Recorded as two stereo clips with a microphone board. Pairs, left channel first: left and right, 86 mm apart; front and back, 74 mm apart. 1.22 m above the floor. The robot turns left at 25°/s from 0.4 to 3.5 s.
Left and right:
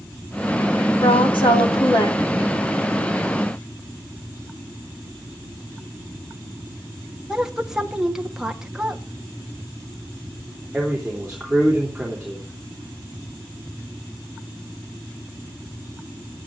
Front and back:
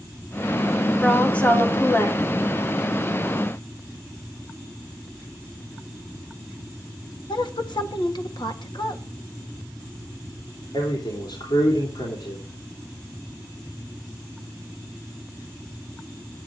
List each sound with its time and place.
1.0 s a woman speaking: 80° left, 3 m; by 2.2 s 50° left, 3 m
7.3 s a woman speaking: 5° right, 1.6 m
10.7 s a man speaking: 5° right, 3.5 m